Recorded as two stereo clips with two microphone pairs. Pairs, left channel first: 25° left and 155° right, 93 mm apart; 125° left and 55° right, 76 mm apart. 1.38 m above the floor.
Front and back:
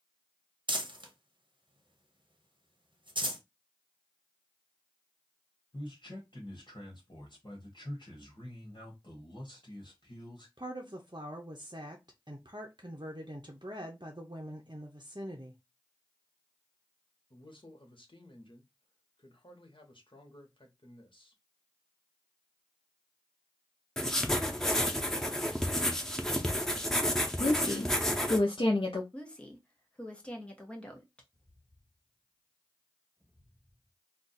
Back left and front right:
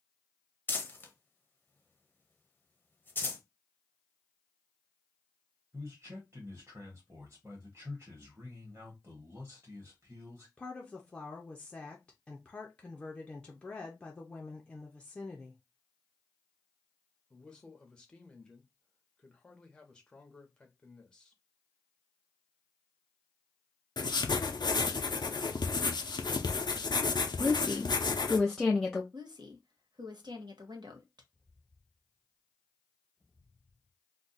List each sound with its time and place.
0.7 s crumpling: 170° right, 0.6 m
5.7 s a man speaking: 5° right, 1.1 m
10.6 s a woman speaking: 160° right, 0.5 m
17.3 s a man speaking: 45° left, 0.9 m
24.0 s writing: 120° left, 0.5 m
27.4 s a woman speaking: 40° left, 0.5 m
29.1 s a woman speaking: 50° right, 0.9 m
31.3 s footsteps: 95° right, 1.7 m; by 34.0 s 145° left, 1.5 m